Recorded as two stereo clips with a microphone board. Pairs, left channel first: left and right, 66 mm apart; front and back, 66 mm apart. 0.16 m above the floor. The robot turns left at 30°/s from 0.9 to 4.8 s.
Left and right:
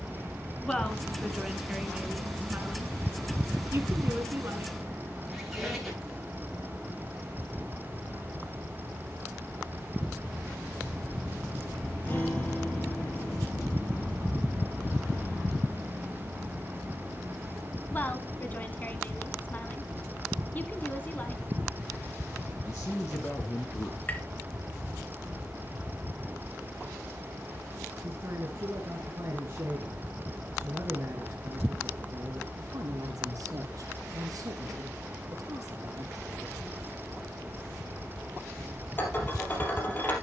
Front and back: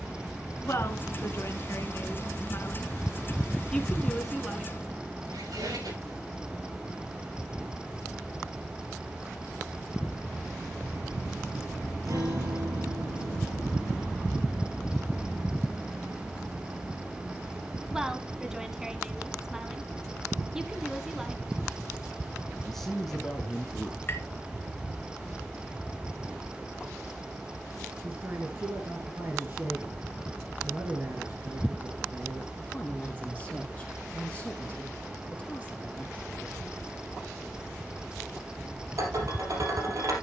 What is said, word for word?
Well, since we're joined Harry Mays, um, you can do as you like. Well, rejoined Harry Maylie, smiling. You can do as you like. It seems about him too. He's starting to feel like occupied in saving, in other matters connected with the day with timelines and such, uncertainty, the possible implications.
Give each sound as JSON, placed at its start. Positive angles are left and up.
{"t": 0.6, "sound": "a woman speaking", "azimuth_deg": 10, "distance_m": 1.8}
{"t": 5.3, "sound": "a squeak", "azimuth_deg": 180, "distance_m": 8.5}
{"t": 12.1, "sound": "a guitar", "azimuth_deg": 150, "distance_m": 4.0}
{"t": 17.9, "sound": "a woman speaking", "azimuth_deg": 105, "distance_m": 1.3}
{"t": 22.6, "sound": "a man speaking", "azimuth_deg": 80, "distance_m": 2.0}
{"t": 24.1, "sound": "tapping", "azimuth_deg": 35, "distance_m": 1.6}
{"t": 28.0, "sound": "a man speaking", "azimuth_deg": -135, "distance_m": 2.5}
{"t": 32.6, "sound": "a woman speaking", "azimuth_deg": -70, "distance_m": 3.0}
{"t": 39.0, "sound": "dishes clattering", "azimuth_deg": 150, "distance_m": 3.5}